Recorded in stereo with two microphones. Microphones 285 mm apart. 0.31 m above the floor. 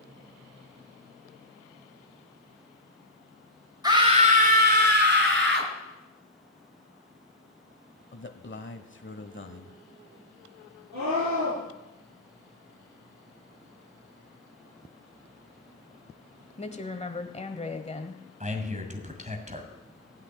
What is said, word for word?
Of that blithe throat of thine. Mitchie remembered Andre again. I am here to protect her.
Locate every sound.
3.8 s a scream: 15° right (ahead or behind), 1.4 m; by 5.7 s 45° right (ahead or behind), 2.5 m
8.1 s a man speaking: 45° left (ahead or behind), 1.1 m
10.9 s a scream: 75° right (ahead or behind), 8.5 m
16.6 s a woman speaking: 25° left (ahead or behind), 1.3 m
18.4 s a man speaking: 25° right (ahead or behind), 2 m